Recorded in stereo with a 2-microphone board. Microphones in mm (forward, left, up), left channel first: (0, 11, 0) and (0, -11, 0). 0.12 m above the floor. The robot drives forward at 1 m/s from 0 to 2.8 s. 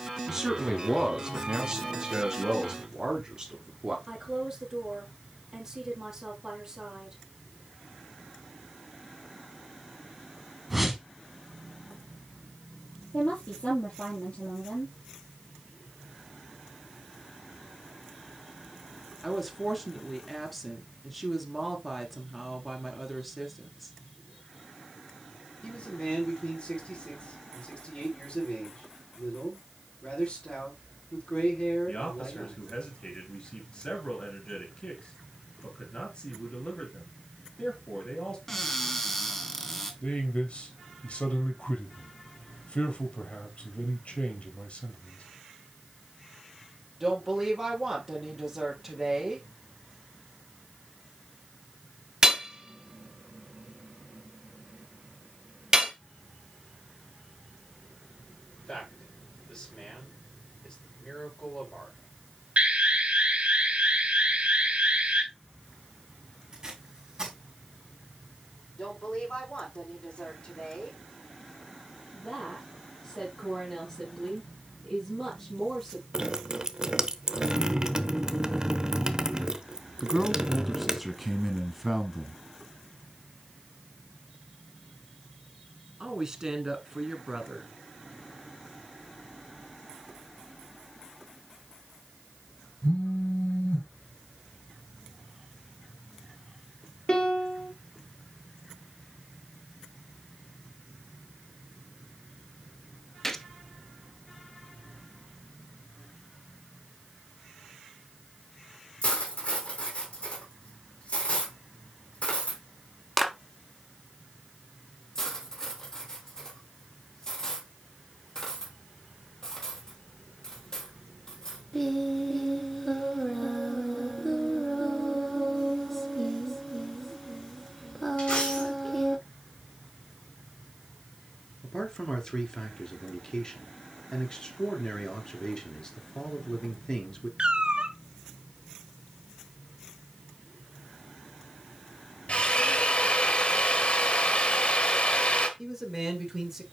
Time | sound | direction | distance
0.3 | a man speaking | 25° right (ahead or behind) | 2 m
4.1 | a woman speaking | 20° right (ahead or behind) | 3 m
10.7 | a whoosh | 10° right (ahead or behind) | 1.1 m
13.1 | a woman speaking | 65° left (ahead or behind) | 4 m
19.2 | a woman speaking | 5° left (ahead or behind) | 1.5 m
25.6 | a man speaking | 60° left (ahead or behind) | 5 m
31.9 | a man speaking | 45° left (ahead or behind) | 2.5 m
38.5 | a cupboard door | 15° left (ahead or behind) | 1.6 m
40.0 | a man speaking | 60° left (ahead or behind) | 2 m
47.0 | a woman speaking | 5° right (ahead or behind) | 3.5 m
52.2 | hammering | 20° right (ahead or behind) | 2 m
58.5 | a man speaking | 45° left (ahead or behind) | 5 m
62.6 | an alarm | 65° right (ahead or behind) | 2.5 m
66.5 | tape being pulled | 25° right (ahead or behind) | 4.5 m
68.8 | a woman speaking | 50° left (ahead or behind) | 5.5 m
72.1 | a woman speaking | 30° left (ahead or behind) | 4 m
76.1 | dripping | 35° right (ahead or behind) | 0.6 m
80.0 | a man speaking | 5° right (ahead or behind) | 1.2 m
86.0 | a woman speaking | 30° right (ahead or behind) | 1.5 m
92.8 | a phone buzzing | 75° left (ahead or behind) | 4 m
97.1 | a piano | 40° left (ahead or behind) | 1.3 m
103.2 | a gunshot | 20° left (ahead or behind) | 0.6 m
109.0 | cutlery clinking | 70° left (ahead or behind) | 3.5 m
113.2 | a clap | 5° left (ahead or behind) | 1.0 m
115.2 | cutlery clinking | 35° left (ahead or behind) | 2.5 m
121.7 | singing | 10° left (ahead or behind) | 0.8 m
128.2 | a dropped coin | 70° left (ahead or behind) | 3.5 m
131.6 | a man speaking | 35° left (ahead or behind) | 1.9 m
137.4 | a cat meowing | 40° right (ahead or behind) | 0.7 m
142.3 | a drill | 55° left (ahead or behind) | 1.0 m
145.6 | a man speaking | 20° right (ahead or behind) | 1.1 m